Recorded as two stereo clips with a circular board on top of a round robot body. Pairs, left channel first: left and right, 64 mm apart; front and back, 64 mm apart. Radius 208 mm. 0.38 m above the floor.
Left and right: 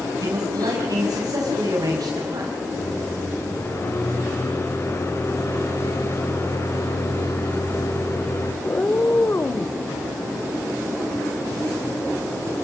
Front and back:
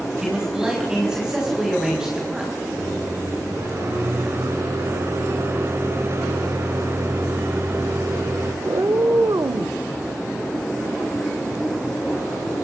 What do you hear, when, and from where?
0.2 s a man speaking: 100° right, 5.5 m
2.8 s a microwave: 135° left, 3 m
8.6 s a cat meowing: 145° left, 1.0 m